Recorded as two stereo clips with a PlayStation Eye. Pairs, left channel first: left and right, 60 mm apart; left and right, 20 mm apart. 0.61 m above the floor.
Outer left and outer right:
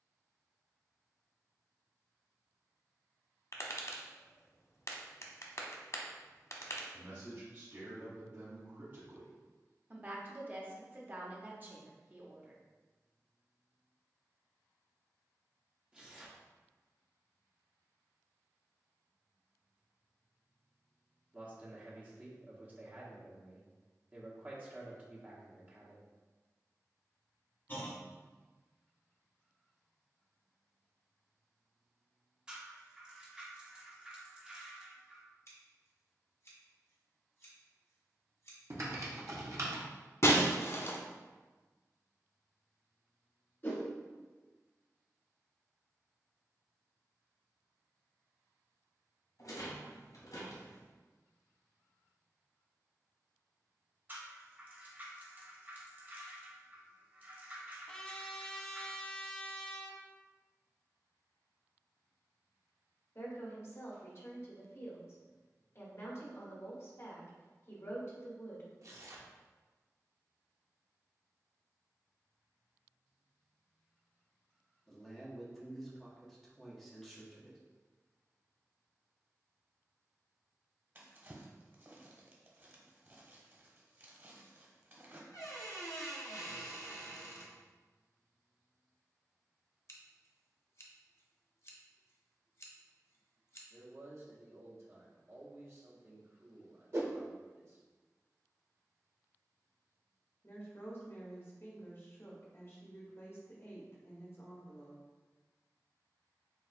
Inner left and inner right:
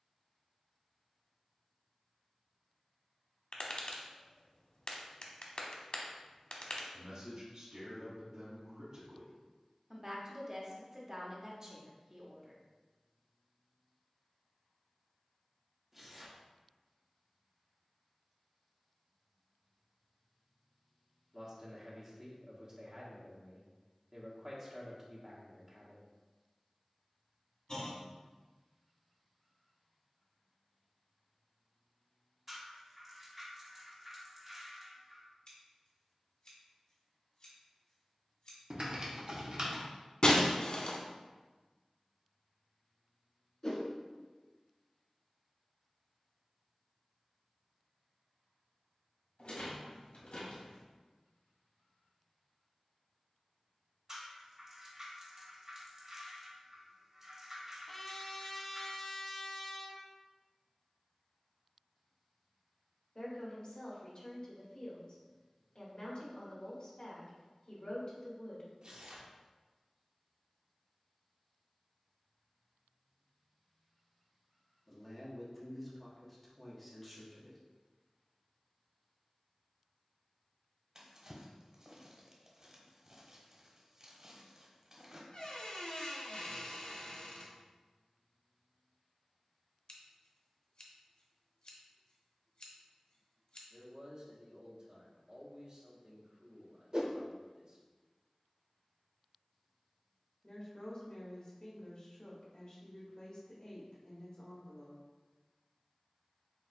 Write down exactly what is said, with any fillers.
The message stared up at them cryptically. "Come back to the desk and sit down in that chair," he ordered. Lost in the heavy sleep of which they had no memory, they were quite startled to be back in their cabin. Ferko himself returned to the fields, and mounting on the wolf's back, he rode to the wood. The lad went through his pockets twice in search of it. There was, in the old time, always something cruel at the bottom of this. Nurse Rosemary's fingers shook as she replaced the eighth in its envelope.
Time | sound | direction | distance
3.5 | tapping | 60° left (ahead or behind) | 0.7 m
6.9 | a man speaking | 40° right (ahead or behind) | 1.7 m
9.9 | a woman speaking | 30° right (ahead or behind) | 0.9 m
15.9 | tearing paper | 15° right (ahead or behind) | 1.0 m
21.3 | a man speaking | 30° right (ahead or behind) | 0.9 m
27.7 | a clunk | 35° left (ahead or behind) | 1.3 m
32.5 | a rattle | 15° right (ahead or behind) | 1.2 m
35.5 | scissors | 50° left (ahead or behind) | 1.8 m
38.7 | typing on a keyboard | 55° right (ahead or behind) | 0.9 m
40.2 | breaking glass | 50° left (ahead or behind) | 0.7 m
43.6 | a whoosh | 35° left (ahead or behind) | 1.4 m
49.4 | a rattle | 75° left (ahead or behind) | 2.0 m
54.1 | a rattle | 30° right (ahead or behind) | 1.1 m
57.9 | a trumpet | 10° left (ahead or behind) | 0.6 m
63.1 | a woman speaking | 50° left (ahead or behind) | 1.4 m
68.8 | tearing paper | 55° right (ahead or behind) | 0.7 m
74.9 | a man speaking | centre (ahead or behind) | 1.1 m
81.0 | a drawer | 40° right (ahead or behind) | 0.9 m
85.3 | a squeak | 80° left | 1.0 m
89.9 | scissors | 50° left (ahead or behind) | 0.7 m
93.7 | a man speaking | 50° right (ahead or behind) | 1.2 m
96.9 | a whoosh | 50° right (ahead or behind) | 0.8 m
100.4 | a woman speaking | 45° left (ahead or behind) | 1.2 m